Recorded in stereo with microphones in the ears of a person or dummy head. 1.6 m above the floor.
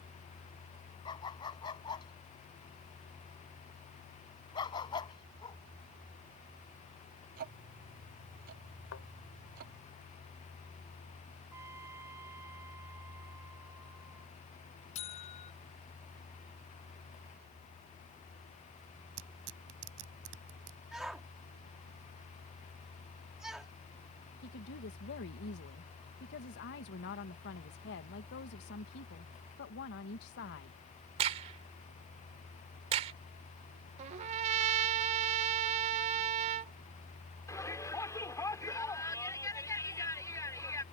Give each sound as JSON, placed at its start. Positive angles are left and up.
{"t": 1.1, "sound": "a dog barking", "side_deg": 25}
{"t": 7.4, "sound": "ticking", "side_deg": -50}
{"t": 8.9, "sound": "a thud", "side_deg": 70}
{"t": 11.5, "sound": "a trumpet", "side_deg": -15}
{"t": 14.9, "sound": "a buzzer", "side_deg": 40}
{"t": 19.2, "sound": "tearing paper", "side_deg": -75}
{"t": 20.9, "sound": "a shout", "side_deg": -5}
{"t": 24.4, "sound": "a woman speaking", "side_deg": 60}
{"t": 31.2, "sound": "a crack", "side_deg": -35}
{"t": 34.0, "sound": "a trumpet", "side_deg": -40}
{"t": 37.5, "sound": "a shout", "side_deg": 15}